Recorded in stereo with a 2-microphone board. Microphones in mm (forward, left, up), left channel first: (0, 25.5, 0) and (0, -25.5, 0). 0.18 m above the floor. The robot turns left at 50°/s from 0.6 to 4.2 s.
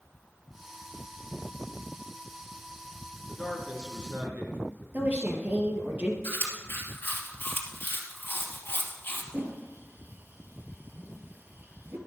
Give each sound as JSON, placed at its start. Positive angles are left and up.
{"t": 3.3, "sound": "a man speaking", "azimuth_deg": 5, "distance_m": 2.5}
{"t": 4.9, "sound": "a woman speaking", "side_deg": -35, "distance_m": 3.0}
{"t": 6.2, "sound": "chewing", "side_deg": 40, "distance_m": 2.5}
{"t": 9.3, "sound": "a whoosh", "side_deg": -40, "distance_m": 1.8}